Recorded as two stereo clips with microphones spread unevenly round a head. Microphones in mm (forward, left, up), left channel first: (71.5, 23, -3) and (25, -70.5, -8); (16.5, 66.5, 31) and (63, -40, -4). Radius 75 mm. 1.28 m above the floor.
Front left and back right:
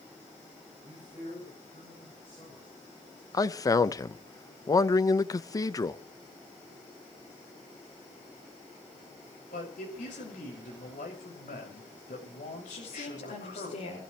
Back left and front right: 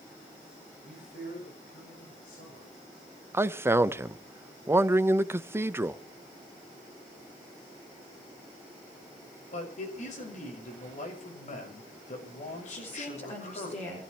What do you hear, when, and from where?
0.8 s a man speaking: 125° left, 7.5 m
3.3 s a man speaking: 5° left, 1.0 m
9.5 s a man speaking: 95° left, 6 m
12.7 s a woman speaking: 80° left, 5 m